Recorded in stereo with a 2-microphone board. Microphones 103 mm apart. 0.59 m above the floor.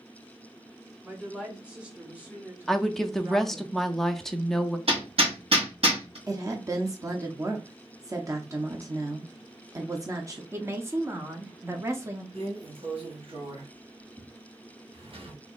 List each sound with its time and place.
1.0 s a woman speaking: 10° right (ahead or behind), 3 m; by 3.7 s 25° right (ahead or behind), 1.1 m
2.7 s a woman speaking: 5° left (ahead or behind), 0.6 m
4.9 s hammering: 70° right (ahead or behind), 2 m
6.3 s a woman speaking: 30° right (ahead or behind), 0.7 m
10.5 s a woman speaking: 25° right (ahead or behind), 0.9 m
12.3 s a drawer: 65° right (ahead or behind), 2.5 m